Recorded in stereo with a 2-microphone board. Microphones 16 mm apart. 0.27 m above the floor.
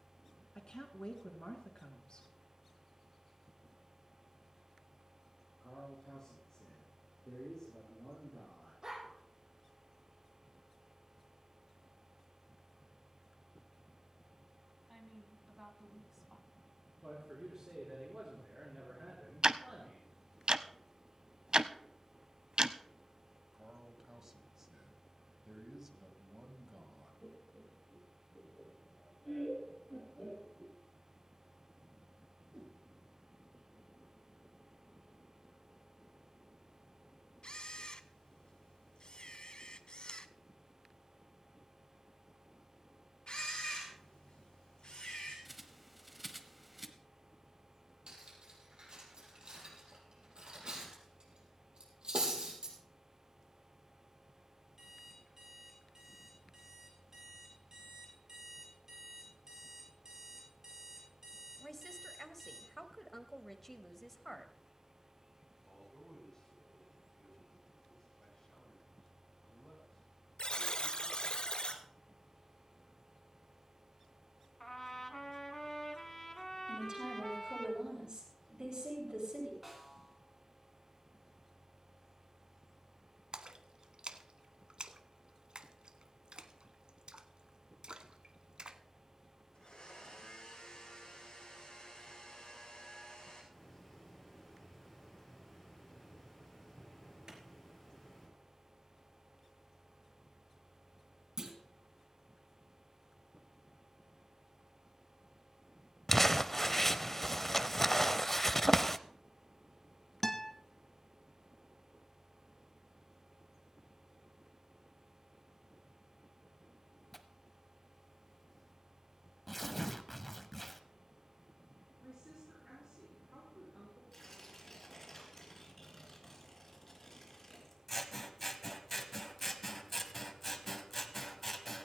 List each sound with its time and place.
0.6 s a woman speaking: 60° left (ahead or behind), 3.5 m
5.6 s a man speaking: 30° left (ahead or behind), 6 m
8.8 s a dog barking: 35° right (ahead or behind), 5 m
14.9 s a woman speaking: 10° right (ahead or behind), 2.5 m
17.0 s a man speaking: 40° right (ahead or behind), 4.5 m
19.4 s ticking: 55° right (ahead or behind), 0.5 m
23.5 s a man speaking: 30° right (ahead or behind), 1.7 m
27.2 s laughter: 10° left (ahead or behind), 3.5 m
32.5 s a whoosh: 60° right (ahead or behind), 4.5 m
37.4 s a camera shutter: 70° left (ahead or behind), 0.6 m
43.3 s a camera shutter: 85° left, 6.5 m
45.5 s a bird: 5° right (ahead or behind), 1.1 m
48.1 s cutlery clinking: 80° right, 5 m
54.8 s an alarm clock: 30° right (ahead or behind), 4 m
61.6 s a woman speaking: 10° left (ahead or behind), 0.9 m
65.6 s a man speaking: 30° left (ahead or behind), 9 m
70.4 s a buzzer: 80° left, 1.3 m
74.6 s a trumpet: 20° left (ahead or behind), 1.5 m
76.7 s a woman speaking: 70° right (ahead or behind), 8.5 m
79.6 s a snare drum: 10° right (ahead or behind), 3.5 m
83.3 s a splash: 75° right (ahead or behind), 0.7 m
89.5 s a blender: 85° left, 6 m
93.5 s a hiss: 5° left (ahead or behind), 7 m
97.3 s a clap: 50° right (ahead or behind), 4 m
101.4 s a clunk: 55° right (ahead or behind), 3 m
106.1 s crumpling: 15° left (ahead or behind), 0.5 m
110.2 s a guitar: 15° left (ahead or behind), 0.9 m
117.1 s tearing paper: 10° left (ahead or behind), 0.9 m
122.0 s a woman speaking: 40° right (ahead or behind), 4.5 m
124.1 s tearing paper: 25° left (ahead or behind), 4 m
127.9 s scissors: 20° left (ahead or behind), 1.1 m